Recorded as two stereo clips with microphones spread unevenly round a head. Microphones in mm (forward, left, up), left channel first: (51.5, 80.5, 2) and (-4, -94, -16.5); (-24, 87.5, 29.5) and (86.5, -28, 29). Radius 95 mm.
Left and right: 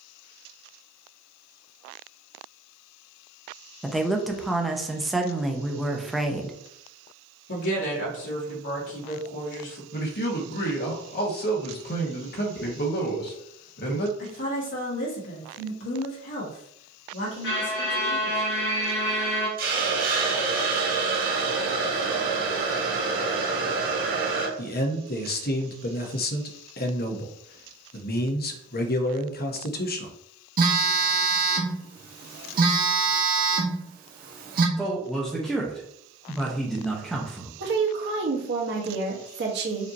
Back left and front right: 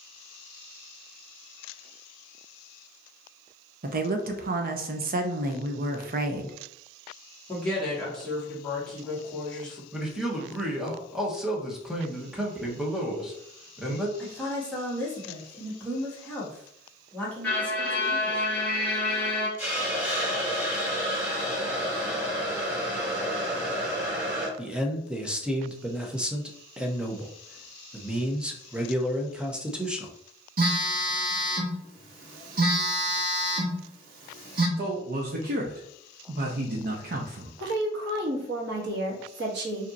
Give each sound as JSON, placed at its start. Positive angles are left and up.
{"t": 3.8, "sound": "a woman speaking", "azimuth_deg": -15, "distance_m": 0.7}
{"t": 7.5, "sound": "a woman speaking", "azimuth_deg": 50, "distance_m": 2.0}
{"t": 9.9, "sound": "a man speaking", "azimuth_deg": 40, "distance_m": 1.2}
{"t": 14.2, "sound": "a woman speaking", "azimuth_deg": 55, "distance_m": 2.0}
{"t": 17.4, "sound": "a violin", "azimuth_deg": 50, "distance_m": 2.5}
{"t": 19.6, "sound": "a hiss", "azimuth_deg": -125, "distance_m": 1.0}
{"t": 24.6, "sound": "a man speaking", "azimuth_deg": 40, "distance_m": 0.8}
{"t": 30.6, "sound": "a phone buzzing", "azimuth_deg": -75, "distance_m": 1.1}
{"t": 34.8, "sound": "a man speaking", "azimuth_deg": -15, "distance_m": 0.8}
{"t": 37.6, "sound": "a woman speaking", "azimuth_deg": -80, "distance_m": 1.2}